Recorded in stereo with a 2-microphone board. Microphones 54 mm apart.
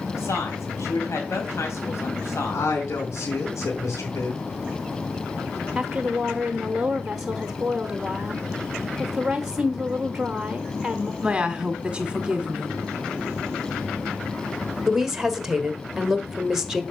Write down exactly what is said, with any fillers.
Besides, you would have had both high schools on your side. I don't see it, said Mister Big. After the water in the lower vessel has boiled a while, if the rice seems a little dry, add more. May I hope that you forgive me? Louise hesitated and looked from Miss Jink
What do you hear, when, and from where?
0.1 s a woman speaking: 65° left (ahead or behind), 3 m
2.5 s a woman speaking: 75° left (ahead or behind), 4 m
5.8 s a woman speaking: 15° right (ahead or behind), 1.0 m
11.2 s a woman speaking: 20° right (ahead or behind), 1.4 m
14.9 s a woman speaking: 10° right (ahead or behind), 1.4 m